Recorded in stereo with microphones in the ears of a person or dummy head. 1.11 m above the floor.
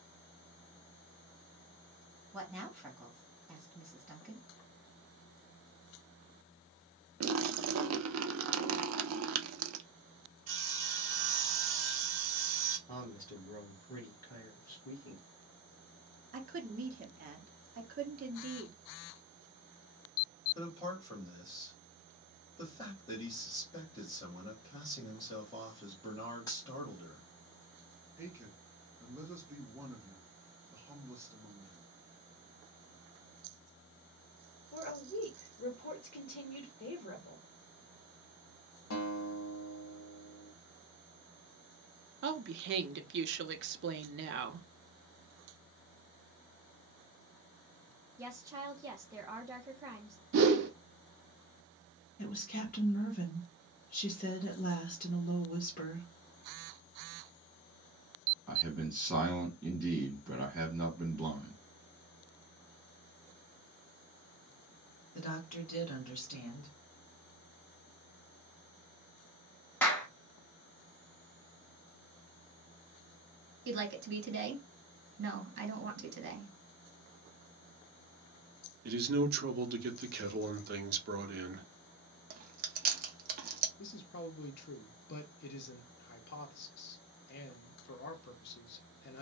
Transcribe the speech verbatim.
"What now, Freckles?" asked Missus Duncan. Tom must have grown pretty tired of squeaking. "I couldn't meet him, Aunt. I couldn't indeed." But apart from this, the fact that he suspected someone of passing himself off as Bernard startled her. "Aiken, and let us be one of you, the humblest among you." For a week, reports continued favorable. "I'll be hanged if you shall explain now." "Yes, child, yes, there are darker crimes." "It was Captain Mervyn," she said at last in a low whisper. "I have been silent indeed, but I have not been blind." The doctor did understand. "You'd like it to be today?" "No, I don't want to today." "It is no trouble to get the kettle and things brought in." This is probably true, but it is an hypothesis, and, for our purposes, an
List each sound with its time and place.
2.3 s a woman speaking: 5° right (ahead or behind), 1.5 m
7.2 s a splash: 80° right, 0.5 m
10.5 s sawing: 80° right, 0.9 m
12.9 s a man speaking: 10° left (ahead or behind), 1.4 m
16.3 s a woman speaking: 45° right (ahead or behind), 0.7 m
20.6 s a man speaking: 20° left (ahead or behind), 1.3 m
26.5 s a dropped coin: 20° left (ahead or behind), 1.0 m
28.2 s a man speaking: 10° right (ahead or behind), 0.8 m
34.7 s a woman speaking: 45° left (ahead or behind), 1.2 m
38.9 s a guitar: 75° left (ahead or behind), 1.1 m
42.2 s a woman speaking: 60° right (ahead or behind), 0.6 m
48.2 s a woman speaking: 10° right (ahead or behind), 0.6 m
50.3 s a whoosh: 60° right (ahead or behind), 0.7 m
52.2 s a woman speaking: 35° left (ahead or behind), 0.9 m
58.5 s a man speaking: 5° right (ahead or behind), 1.5 m
65.1 s a woman speaking: 40° left (ahead or behind), 1.4 m
69.8 s a clap: 10° left (ahead or behind), 0.7 m
73.7 s a woman speaking: 60° right (ahead or behind), 1.1 m
78.8 s a man speaking: 50° right (ahead or behind), 0.7 m
82.3 s chewing: 40° right (ahead or behind), 0.5 m
83.8 s a man speaking: 50° left (ahead or behind), 0.5 m